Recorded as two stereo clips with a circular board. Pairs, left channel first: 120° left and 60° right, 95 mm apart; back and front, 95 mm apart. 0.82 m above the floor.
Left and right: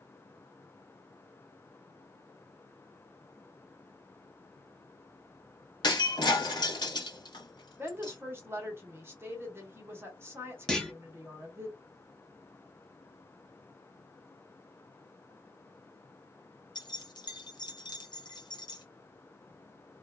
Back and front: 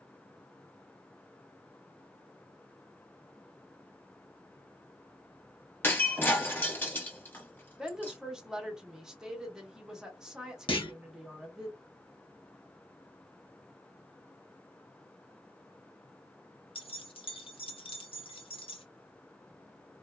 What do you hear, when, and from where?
5.8 s breaking glass: 120° left, 0.9 m
7.8 s a woman speaking: 75° right, 0.8 m
10.7 s a clunk: 160° right, 0.7 m
16.8 s keys jangling: 160° left, 0.7 m